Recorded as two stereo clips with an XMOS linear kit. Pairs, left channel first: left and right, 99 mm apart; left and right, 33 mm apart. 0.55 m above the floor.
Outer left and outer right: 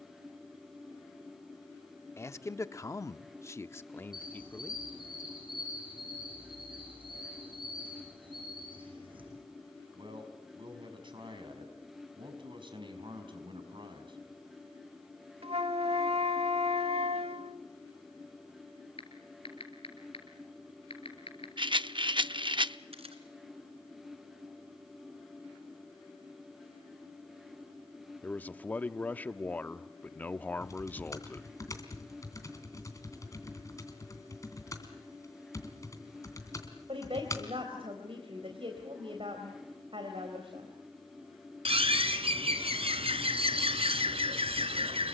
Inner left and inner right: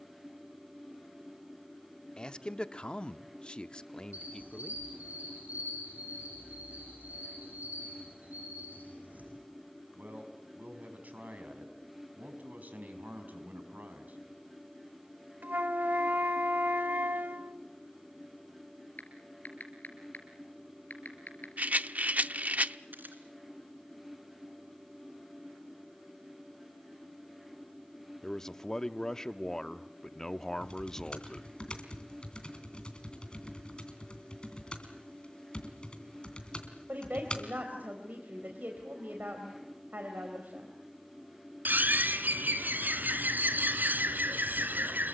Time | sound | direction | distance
2.2 | a man speaking | 25° left (ahead or behind) | 1.0 m
4.1 | a squeak | 55° right (ahead or behind) | 9.5 m
9.9 | a man speaking | 55° right (ahead or behind) | 4.5 m
15.4 | a flute | 80° right | 0.9 m
19.0 | typing on a keyboard | 65° left (ahead or behind) | 3.5 m
21.6 | a rattle | 55° right (ahead or behind) | 0.5 m
22.9 | a camera shutter | 85° right | 2.5 m
28.2 | a man speaking | 15° left (ahead or behind) | 0.6 m
30.6 | typing on a keyboard | 30° left (ahead or behind) | 3 m
36.9 | a woman speaking | 70° right (ahead or behind) | 3.5 m
41.6 | a bird | 75° right (ahead or behind) | 1.3 m